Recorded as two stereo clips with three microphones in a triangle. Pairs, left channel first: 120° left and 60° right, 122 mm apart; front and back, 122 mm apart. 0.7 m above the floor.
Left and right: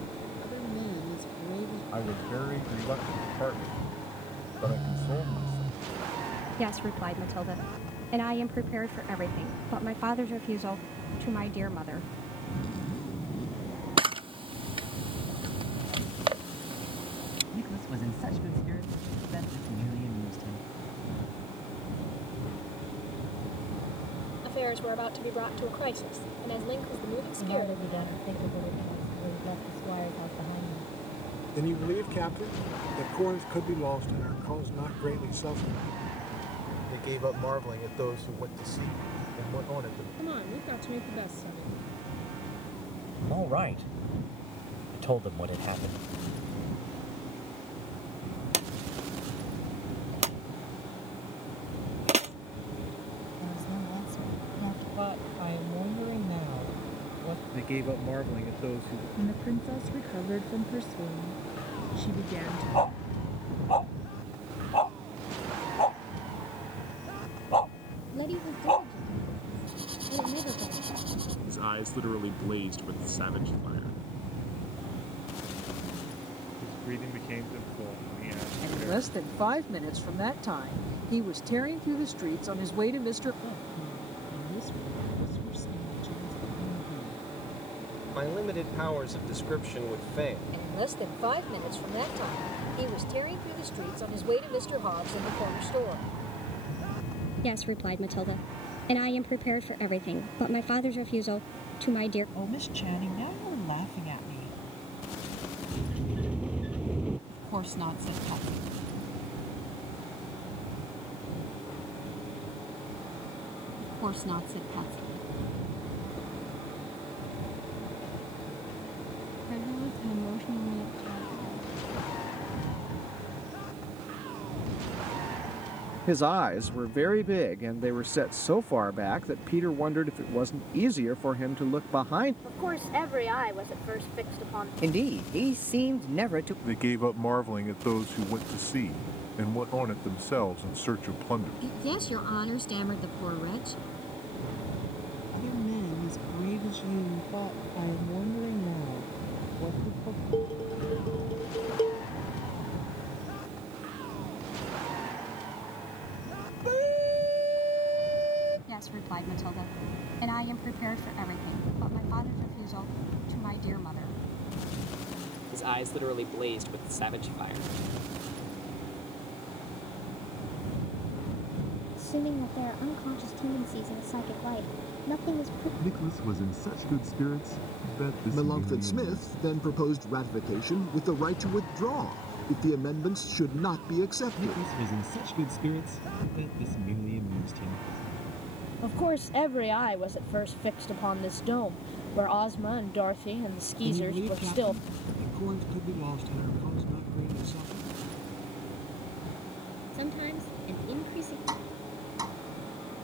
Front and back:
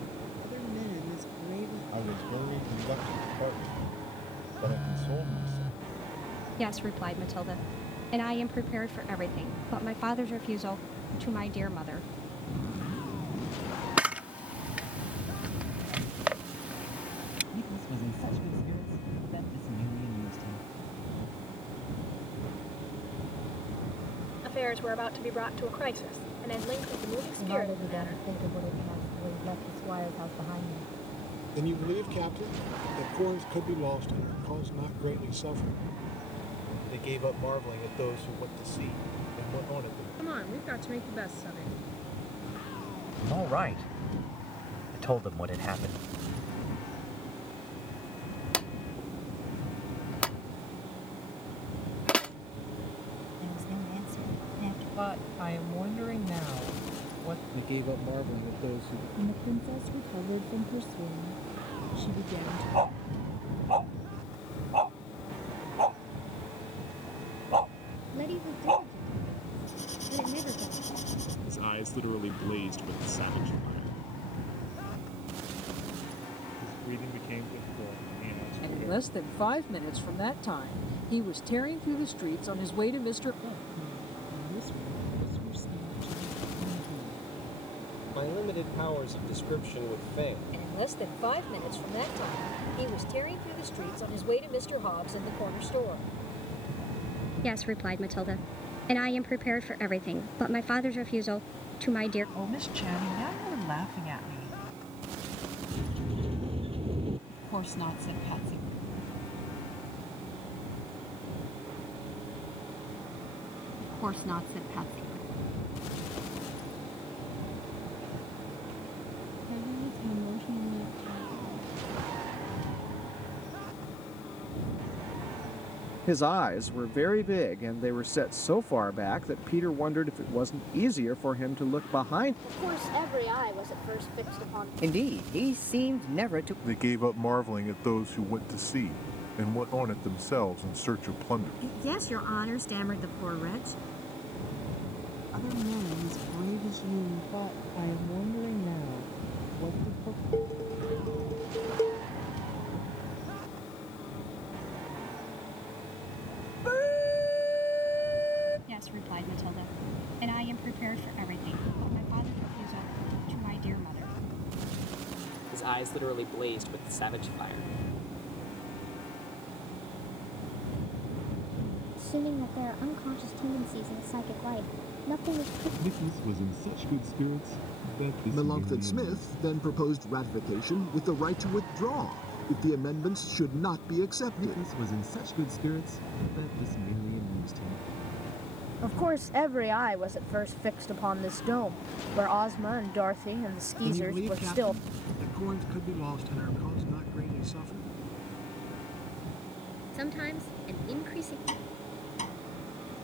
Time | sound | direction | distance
0.4 | a woman speaking | 170° left | ?
1.9 | a man speaking | 170° right | ?
4.6 | a phone buzzing | 105° right | ?
6.6 | a woman speaking | 85° right | ?
12.5 | a zipper | 75° left | ?
14.0 | a camera shutter | 100° right | ?
17.5 | a man speaking | 25° left | ?
24.4 | a woman speaking | 80° left | ?
27.4 | a woman speaking | 120° left | ?
31.6 | a man speaking | 170° right | ?
36.9 | a man speaking | 5° right | ?
40.2 | a woman speaking | 95° right | ?
43.2 | a man speaking | 80° right | ?
48.5 | a drawer | 80° right | ?
53.4 | a woman speaking | 175° left | ?
55.0 | a woman speaking | 90° right | ?
57.5 | a man speaking | 135° right | ?
59.2 | a woman speaking | 145° right | ?
62.7 | a dog barking | 155° left | ?
68.1 | a woman speaking | 165° left | ?
69.7 | cutlery clinking | 20° right | ?
71.5 | a man speaking | 15° right | ?
76.6 | a man speaking | 20° left | ?
78.6 | a woman speaking | 20° right | ?
83.4 | a woman speaking | 145° left | ?
88.1 | a man speaking | 30° left | ?
90.5 | a woman speaking | 25° right | ?
97.4 | a woman speaking | 85° left | ?
102.3 | a woman speaking | 100° left | ?
105.7 | a sliding door | 140° right | ?
107.3 | a woman speaking | 25° right | ?
113.8 | a woman speaking | 100° right | ?
119.5 | a woman speaking | 155° right | ?
126.1 | a man speaking | 25° right | ?
132.4 | a woman speaking | 135° right | ?
134.8 | a man speaking | 120° right | ?
136.6 | a man speaking | 60° left | ?
141.6 | a woman speaking | 70° left | ?
145.3 | a woman speaking | 120° left | ?
147.3 | a woman speaking | 60° left | ?
150.3 | dishes clattering | 65° left | ?
156.7 | a scream | 70° right | ?
158.7 | a woman speaking | straight behind | ?
165.5 | a man speaking | 35° right | ?
171.9 | a woman speaking | 140° left | ?
175.8 | a man speaking | 175° right | ?
178.3 | a man speaking | 60° left | ?
184.4 | a man speaking | 60° right | ?
188.8 | a woman speaking | 115° left | ?
193.8 | a man speaking | 95° right | ?
199.9 | a woman speaking | 90° right | ?
201.5 | tapping | straight ahead | ?